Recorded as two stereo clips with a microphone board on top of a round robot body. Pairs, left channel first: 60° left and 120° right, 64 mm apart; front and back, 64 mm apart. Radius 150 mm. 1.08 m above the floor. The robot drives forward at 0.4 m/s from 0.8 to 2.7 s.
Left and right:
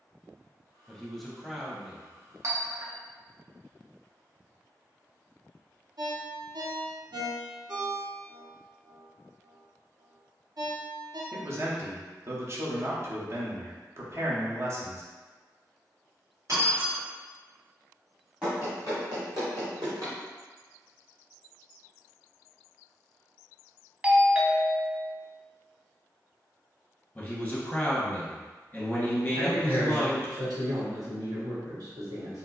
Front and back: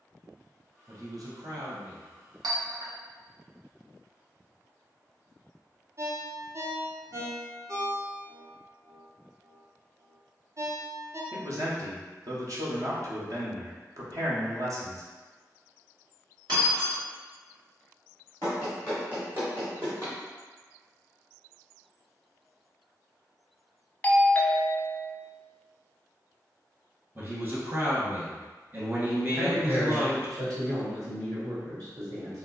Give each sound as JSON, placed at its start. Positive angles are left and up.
{"t": 0.9, "sound": "a man speaking", "azimuth_deg": 140, "distance_m": 0.7}
{"t": 2.4, "sound": "a clink", "azimuth_deg": -165, "distance_m": 0.6}
{"t": 6.0, "sound": "a ringtone", "azimuth_deg": -135, "distance_m": 0.6}
{"t": 11.3, "sound": "a man speaking", "azimuth_deg": -160, "distance_m": 1.1}
{"t": 16.5, "sound": "breaking glass", "azimuth_deg": -165, "distance_m": 1.9}
{"t": 18.4, "sound": "running footsteps", "azimuth_deg": -45, "distance_m": 1.1}
{"t": 24.0, "sound": "a doorbell", "azimuth_deg": -60, "distance_m": 0.9}
{"t": 27.1, "sound": "a man speaking", "azimuth_deg": 125, "distance_m": 1.4}
{"t": 29.3, "sound": "a man speaking", "azimuth_deg": -145, "distance_m": 1.9}